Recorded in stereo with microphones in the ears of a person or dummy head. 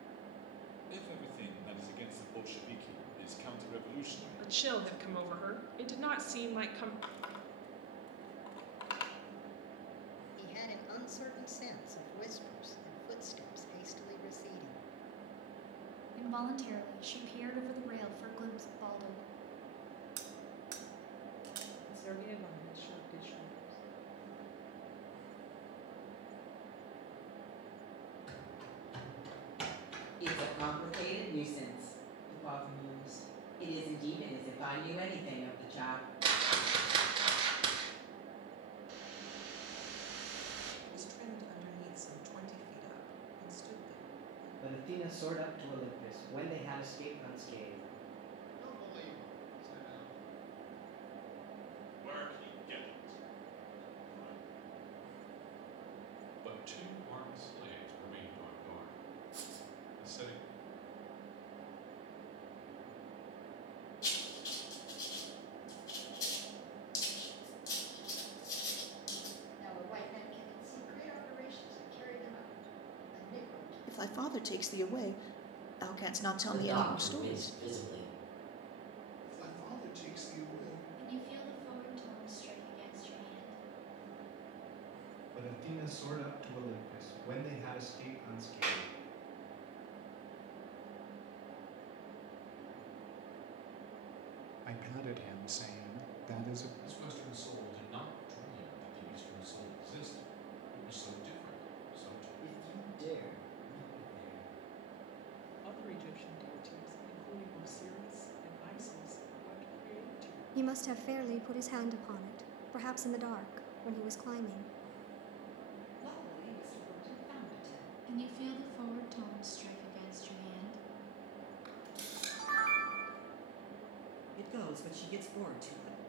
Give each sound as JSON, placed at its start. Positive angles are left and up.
{"t": 0.9, "sound": "a man speaking", "side_deg": -15, "distance_m": 1.5}
{"t": 4.4, "sound": "a woman speaking", "side_deg": -65, "distance_m": 1.2}
{"t": 7.0, "sound": "a running tap", "side_deg": 25, "distance_m": 0.5}
{"t": 10.4, "sound": "a woman speaking", "side_deg": 40, "distance_m": 0.8}
{"t": 16.2, "sound": "a woman speaking", "side_deg": -75, "distance_m": 1.5}
{"t": 20.2, "sound": "cutlery clinking", "side_deg": -50, "distance_m": 1.0}
{"t": 21.9, "sound": "a woman speaking", "side_deg": 10, "distance_m": 0.8}
{"t": 28.3, "sound": "running footsteps", "side_deg": 0, "distance_m": 4.0}
{"t": 30.2, "sound": "a woman speaking", "side_deg": 25, "distance_m": 3.0}
{"t": 36.2, "sound": "a whoosh", "side_deg": -30, "distance_m": 1.3}
{"t": 38.9, "sound": "a whoosh", "side_deg": -75, "distance_m": 2.5}
{"t": 40.8, "sound": "a woman speaking", "side_deg": -75, "distance_m": 1.5}
{"t": 44.6, "sound": "a man speaking", "side_deg": -25, "distance_m": 1.4}
{"t": 48.6, "sound": "a man speaking", "side_deg": -60, "distance_m": 3.0}
{"t": 52.0, "sound": "a man speaking", "side_deg": -10, "distance_m": 4.5}
{"t": 56.4, "sound": "a man speaking", "side_deg": -75, "distance_m": 2.5}
{"t": 59.3, "sound": "writing", "side_deg": -60, "distance_m": 2.0}
{"t": 64.0, "sound": "writing", "side_deg": 20, "distance_m": 2.0}
{"t": 69.6, "sound": "a woman speaking", "side_deg": -5, "distance_m": 5.0}
{"t": 73.9, "sound": "a man speaking", "side_deg": 20, "distance_m": 0.6}
{"t": 76.5, "sound": "a man speaking", "side_deg": -20, "distance_m": 4.5}
{"t": 79.2, "sound": "a man speaking", "side_deg": -10, "distance_m": 5.0}
{"t": 81.0, "sound": "a woman speaking", "side_deg": -5, "distance_m": 4.5}
{"t": 85.3, "sound": "a man speaking", "side_deg": -70, "distance_m": 3.0}
{"t": 88.6, "sound": "a clap", "side_deg": -5, "distance_m": 3.5}
{"t": 94.7, "sound": "a man speaking", "side_deg": -40, "distance_m": 0.8}
{"t": 96.8, "sound": "a man speaking", "side_deg": -35, "distance_m": 4.0}
{"t": 102.4, "sound": "a man speaking", "side_deg": -15, "distance_m": 2.0}
{"t": 105.6, "sound": "a woman speaking", "side_deg": 5, "distance_m": 1.3}
{"t": 110.5, "sound": "a woman speaking", "side_deg": -65, "distance_m": 0.6}
{"t": 116.0, "sound": "a woman speaking", "side_deg": -35, "distance_m": 1.6}
{"t": 118.1, "sound": "a woman speaking", "side_deg": -85, "distance_m": 2.5}
{"t": 121.7, "sound": "a camera shutter", "side_deg": -55, "distance_m": 3.5}
{"t": 124.4, "sound": "a man speaking", "side_deg": -75, "distance_m": 0.8}